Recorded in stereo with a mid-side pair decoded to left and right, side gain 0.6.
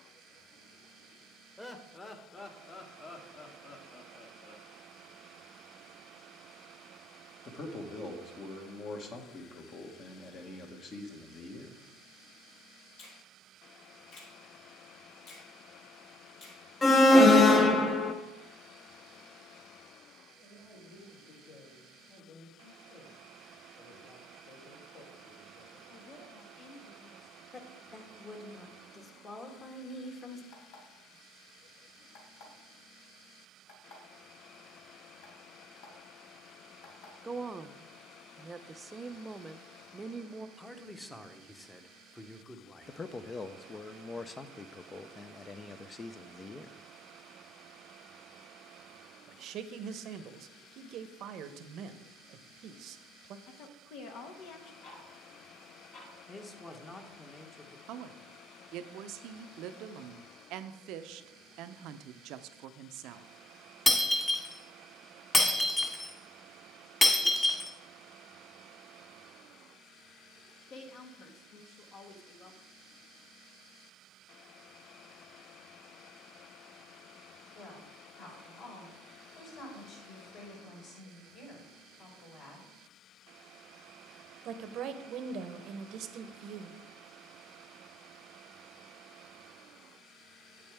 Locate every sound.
1.6 s laughter: 15° left, 1.3 m; by 4.6 s 55° left, 2.5 m
7.5 s a man speaking: 45° left, 1.6 m
13.0 s a finger snap: 70° left, 3.5 m
16.8 s an alarm: 30° left, 0.9 m
20.4 s a man speaking: 65° left, 3.5 m
25.9 s a woman speaking: 50° left, 1.8 m
27.5 s a woman speaking: 35° left, 1.8 m
30.5 s an alarm clock: 70° left, 3 m
37.2 s a woman speaking: 20° right, 0.6 m
40.6 s a man speaking: 10° left, 1.0 m
42.9 s a man speaking: 30° left, 0.6 m
49.3 s a man speaking: 55° right, 0.9 m
53.5 s a woman speaking: 65° left, 1.1 m
54.8 s ticking: 65° left, 2.5 m
56.3 s a man speaking: 25° left, 1.3 m
57.9 s a woman speaking: 65° right, 0.7 m
63.9 s breaking glass: 20° left, 2.0 m
70.7 s a woman speaking: 50° left, 1.4 m
77.5 s a woman speaking: 60° left, 5.5 m
84.5 s a woman speaking: 55° right, 0.9 m